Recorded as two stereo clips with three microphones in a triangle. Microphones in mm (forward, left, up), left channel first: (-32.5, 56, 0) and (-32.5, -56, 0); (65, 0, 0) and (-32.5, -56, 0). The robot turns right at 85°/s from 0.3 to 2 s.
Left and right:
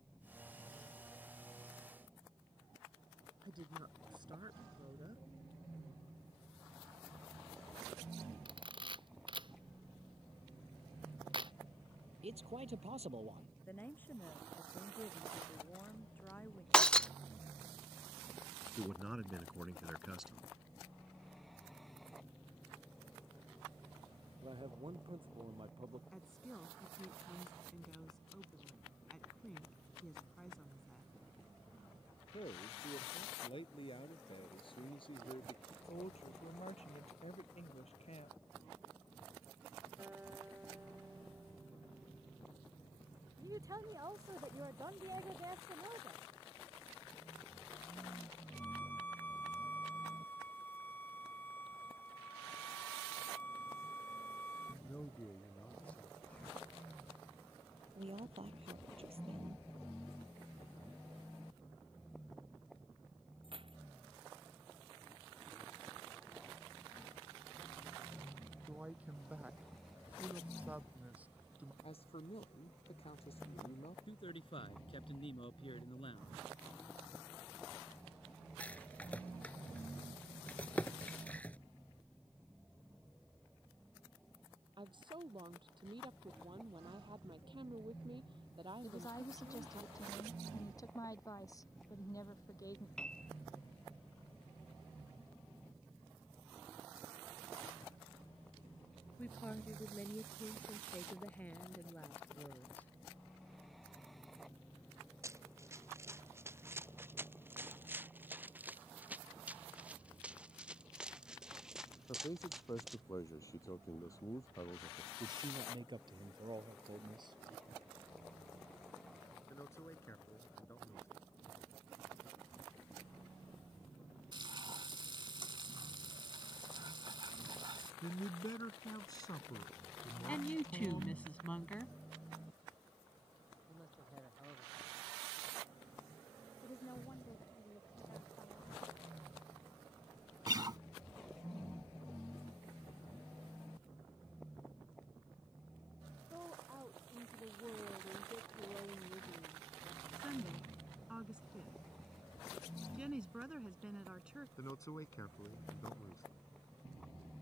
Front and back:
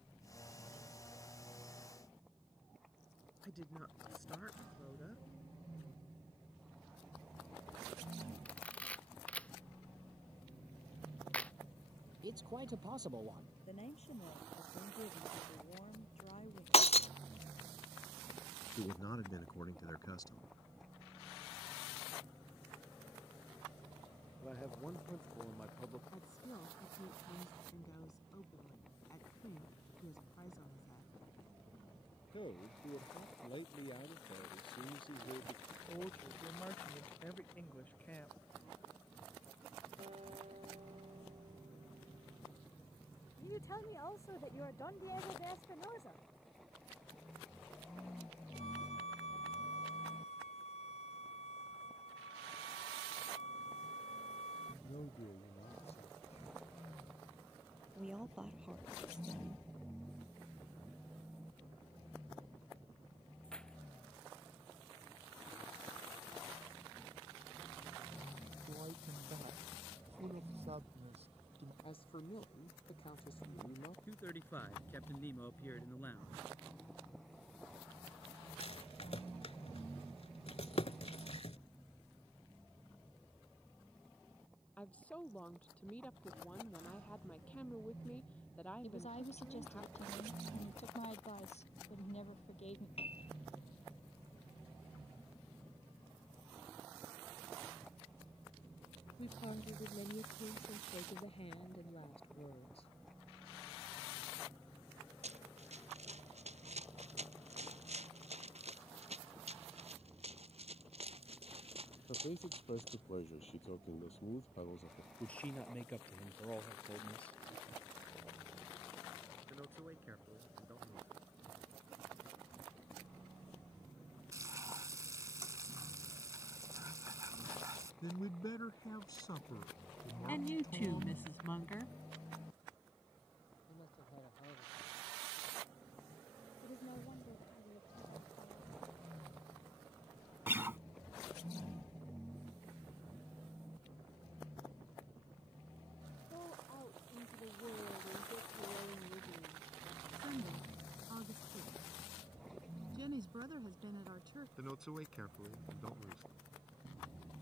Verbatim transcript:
I did not start Rhoda. It's quite a possible one. The name Chinook has been given to the warm, dry winter. It would not have been according to their custom. But I have one principle in my public... But still, he comes and goes openly. At Queen, he has a price on his head. Suppose he would hop lightly out of bed as soon as he heard the soldiers were marching into every English camp. You tell me also that you are Don Diego de Espinosa. No, dear, you're not. We all thought hard just then. So I come back full of sadness. As for Milton, the Countess Nemo... two thirty-five, Captain Nemo appeared in the lounge. I've so longed to meet up with one when I had my camera with me that I... It was I who suggested it to him, and he took my advice, but he never forgave me. We parted with many a kiss and shake of the hand and last words. Her face expressed the pleasure she took in the smooth petals of the... Would she not make up to him for all her coldness? The notes away carefully and don't move. Then we'd better have supper. And you too, Missus Munger. You must have had a hell of a... It is no wonder that you Go out into the world and get your own living. Sunday, August fifth. Jenny's brother has been at our church. The notes away carefully and don't lose them.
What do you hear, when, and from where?
3.4 s a woman speaking: 60° right
8.4 s a camera shutter: 50° right
12.2 s a man speaking: 100° right
13.7 s a woman speaking: 15° left
16.7 s breaking glass: 10° left
18.8 s a man speaking: 5° right
24.4 s a man speaking: 50° right
26.1 s a woman speaking: 5° left
32.3 s a man speaking: 60° left
35.8 s a woman speaking: 105° left
40.0 s a guitar: 165° right
43.4 s a woman speaking: 30° right
48.5 s a violin: 15° left
54.8 s a man speaking: 10° left
58.0 s a woman speaking: 65° right
63.4 s keys jangling: 55° right
68.7 s a man speaking: 165° right
71.8 s a man speaking: 60° left
74.1 s a man speaking: 95° left
78.6 s a rattle: 15° left
84.8 s a woman speaking: 50° right
88.8 s a woman speaking: 30° left
93.0 s a piano: 10° left
99.2 s a woman speaking: 15° left
105.2 s running footsteps: 155° right; by 113.0 s straight behind
112.1 s a man speaking: 30° left
115.2 s a man speaking: 45° right
119.5 s a man speaking: 145° left
124.3 s frying: 100° right
128.0 s a man speaking: 60° left
130.3 s a woman speaking: 45° left
133.7 s a man speaking: 5° right
136.6 s a woman speaking: 25° left
140.5 s a guitar: 95° right
146.3 s a woman speaking: 15° right
150.2 s a woman speaking: 170° right
154.6 s a man speaking: 130° left